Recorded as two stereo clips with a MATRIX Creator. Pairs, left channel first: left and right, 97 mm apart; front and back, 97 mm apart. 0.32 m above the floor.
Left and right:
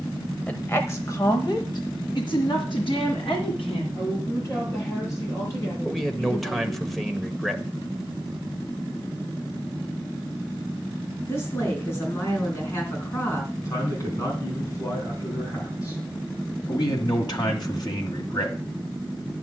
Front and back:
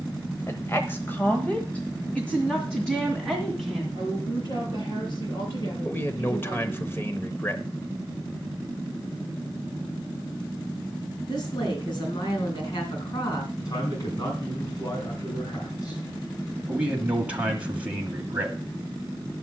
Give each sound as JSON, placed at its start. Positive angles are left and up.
{"t": 0.5, "sound": "a woman speaking", "azimuth_deg": 25, "distance_m": 1.0}
{"t": 3.9, "sound": "a woman speaking", "azimuth_deg": 35, "distance_m": 6.5}
{"t": 5.8, "sound": "a man speaking", "azimuth_deg": 5, "distance_m": 0.9}
{"t": 11.3, "sound": "a woman speaking", "azimuth_deg": 30, "distance_m": 4.0}
{"t": 13.6, "sound": "a man speaking", "azimuth_deg": 40, "distance_m": 3.5}
{"t": 16.7, "sound": "a man speaking", "azimuth_deg": 105, "distance_m": 1.7}